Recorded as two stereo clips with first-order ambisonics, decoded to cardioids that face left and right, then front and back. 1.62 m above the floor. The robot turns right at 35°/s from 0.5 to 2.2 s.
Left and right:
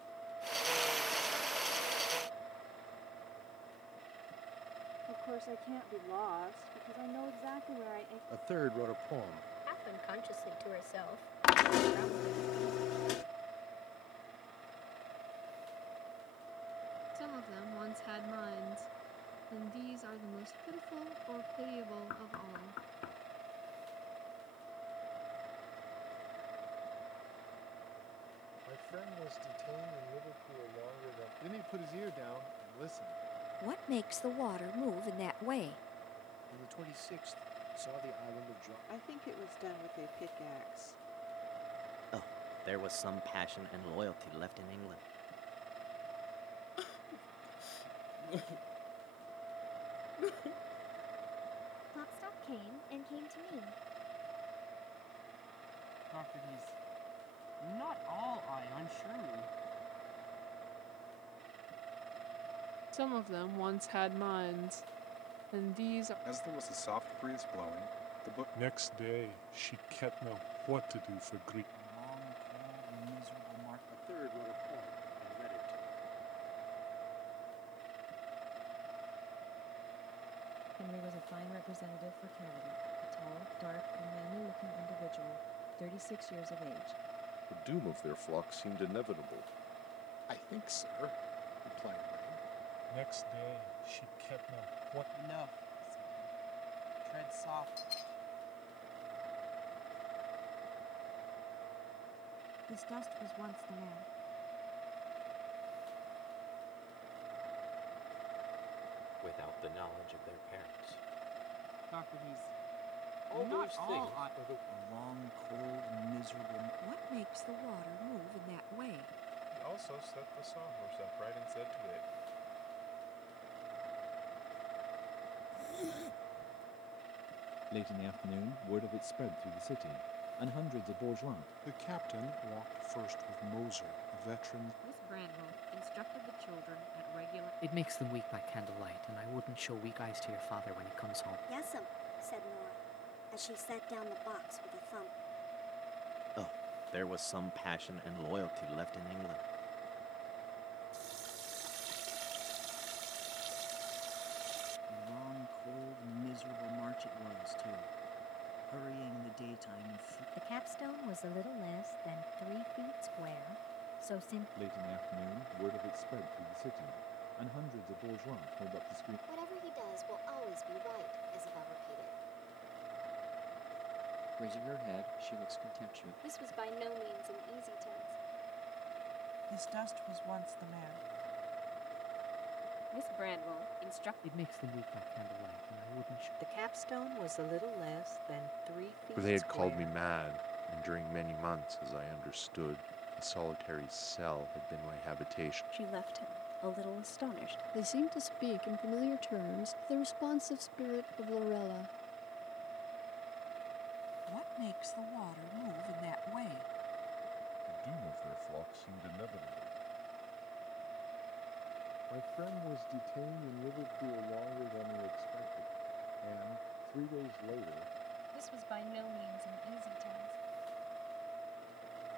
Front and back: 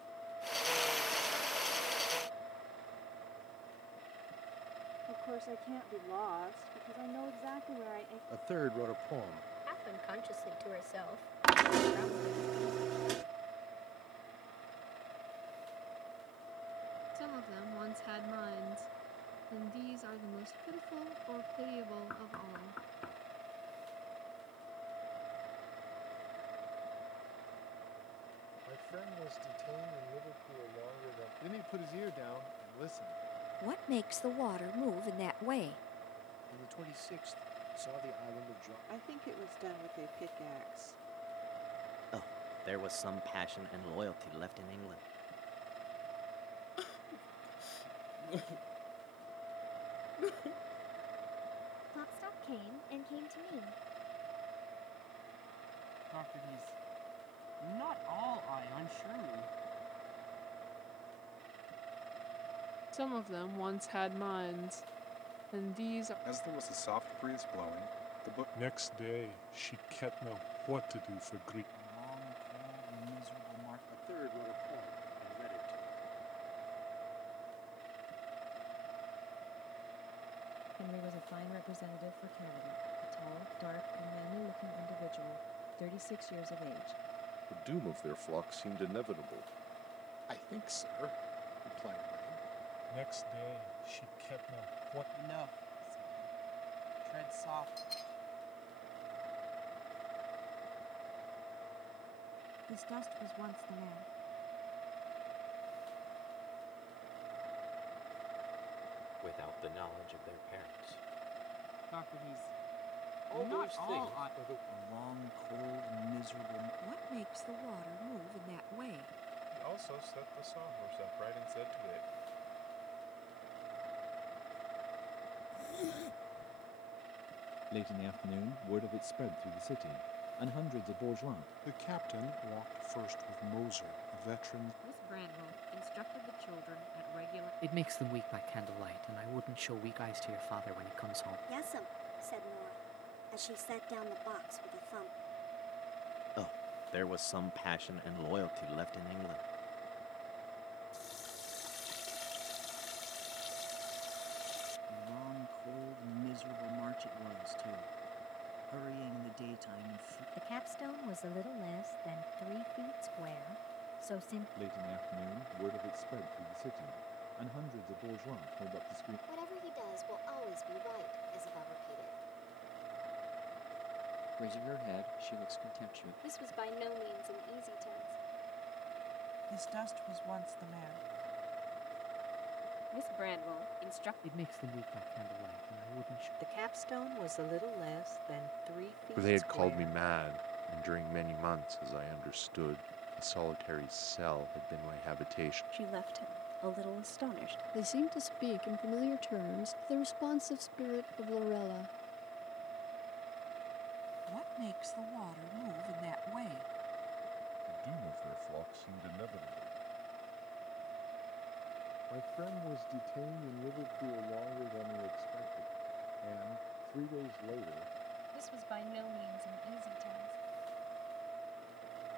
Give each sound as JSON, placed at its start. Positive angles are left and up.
{"t": 5.1, "sound": "a woman speaking", "azimuth_deg": -130}
{"t": 8.3, "sound": "a man speaking", "azimuth_deg": -125}
{"t": 9.7, "sound": "a woman speaking", "azimuth_deg": 75}
{"t": 11.4, "sound": "a drill", "azimuth_deg": 130}
{"t": 17.1, "sound": "a woman speaking", "azimuth_deg": -155}
{"t": 22.1, "sound": "knocking", "azimuth_deg": 75}
{"t": 28.7, "sound": "a man speaking", "azimuth_deg": -130}
{"t": 31.4, "sound": "a man speaking", "azimuth_deg": -20}
{"t": 33.6, "sound": "a woman speaking", "azimuth_deg": 35}
{"t": 36.5, "sound": "a man speaking", "azimuth_deg": -130}
{"t": 38.9, "sound": "a woman speaking", "azimuth_deg": 140}
{"t": 42.1, "sound": "a man speaking", "azimuth_deg": -120}
{"t": 46.8, "sound": "crying", "azimuth_deg": 50}
{"t": 51.9, "sound": "a woman speaking", "azimuth_deg": 30}
{"t": 56.1, "sound": "a man speaking", "azimuth_deg": 165}
{"t": 62.9, "sound": "a woman speaking", "azimuth_deg": -90}
{"t": 66.2, "sound": "a man speaking", "azimuth_deg": 25}
{"t": 68.5, "sound": "a man speaking", "azimuth_deg": -75}
{"t": 71.7, "sound": "a man speaking", "azimuth_deg": -55}
{"t": 73.9, "sound": "a man speaking", "azimuth_deg": 40}
{"t": 80.8, "sound": "a woman speaking", "azimuth_deg": 5}
{"t": 87.5, "sound": "a man speaking", "azimuth_deg": 120}
{"t": 90.3, "sound": "a man speaking", "azimuth_deg": 85}
{"t": 92.9, "sound": "a man speaking", "azimuth_deg": -70}
{"t": 95.1, "sound": "a woman speaking", "azimuth_deg": 135}
{"t": 97.8, "sound": "a bell", "azimuth_deg": 95}
{"t": 102.7, "sound": "a woman speaking", "azimuth_deg": -175}
{"t": 109.2, "sound": "a man speaking", "azimuth_deg": 40}
{"t": 111.9, "sound": "a man speaking", "azimuth_deg": -55}
{"t": 113.3, "sound": "a man speaking", "azimuth_deg": 120}
{"t": 114.7, "sound": "a man speaking", "azimuth_deg": -40}
{"t": 116.8, "sound": "a woman speaking", "azimuth_deg": -105}
{"t": 119.5, "sound": "a man speaking", "azimuth_deg": 170}
{"t": 125.5, "sound": "a zipper", "azimuth_deg": 10}
{"t": 127.7, "sound": "a man speaking", "azimuth_deg": 45}
{"t": 131.7, "sound": "a man speaking", "azimuth_deg": 20}
{"t": 134.8, "sound": "a woman speaking", "azimuth_deg": -50}
{"t": 137.6, "sound": "a man speaking", "azimuth_deg": 150}
{"t": 141.5, "sound": "a woman speaking", "azimuth_deg": 160}
{"t": 146.4, "sound": "a man speaking", "azimuth_deg": 0}
{"t": 150.9, "sound": "a running tap", "azimuth_deg": -60}
{"t": 154.9, "sound": "a man speaking", "azimuth_deg": 160}
{"t": 160.3, "sound": "a woman speaking", "azimuth_deg": 60}
{"t": 164.6, "sound": "a man speaking", "azimuth_deg": -125}
{"t": 169.3, "sound": "a woman speaking", "azimuth_deg": -55}
{"t": 174.4, "sound": "a man speaking", "azimuth_deg": -15}
{"t": 176.2, "sound": "a woman speaking", "azimuth_deg": -25}
{"t": 179.5, "sound": "a woman speaking", "azimuth_deg": -120}
{"t": 182.9, "sound": "a woman speaking", "azimuth_deg": 35}
{"t": 184.2, "sound": "a man speaking", "azimuth_deg": 65}
{"t": 186.4, "sound": "a woman speaking", "azimuth_deg": -135}
{"t": 189.2, "sound": "a man speaking", "azimuth_deg": 180}
{"t": 195.7, "sound": "a woman speaking", "azimuth_deg": 145}
{"t": 197.7, "sound": "a woman speaking", "azimuth_deg": 45}
{"t": 204.3, "sound": "a woman speaking", "azimuth_deg": 110}
{"t": 207.7, "sound": "a man speaking", "azimuth_deg": 150}
{"t": 212.1, "sound": "a man speaking", "azimuth_deg": 60}
{"t": 218.3, "sound": "a woman speaking", "azimuth_deg": -135}